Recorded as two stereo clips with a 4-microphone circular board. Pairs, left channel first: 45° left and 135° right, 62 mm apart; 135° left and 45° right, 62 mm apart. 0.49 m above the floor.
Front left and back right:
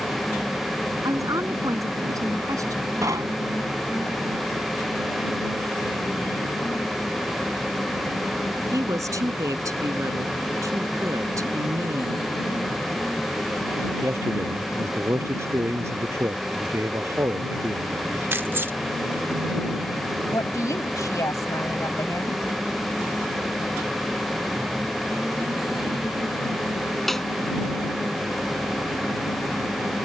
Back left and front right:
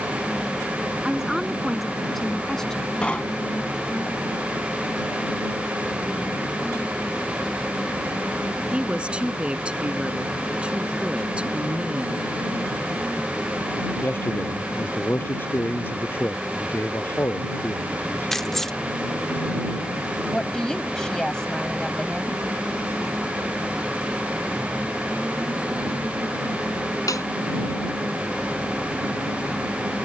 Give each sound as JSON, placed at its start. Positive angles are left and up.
{"t": 1.0, "sound": "a woman speaking", "azimuth_deg": -125}
{"t": 3.0, "sound": "knocking", "azimuth_deg": -155}
{"t": 8.7, "sound": "a woman speaking", "azimuth_deg": -115}
{"t": 14.0, "sound": "a man speaking", "azimuth_deg": -175}
{"t": 18.3, "sound": "keys jangling", "azimuth_deg": -145}
{"t": 20.3, "sound": "a woman speaking", "azimuth_deg": 55}
{"t": 27.1, "sound": "a snare drum", "azimuth_deg": 130}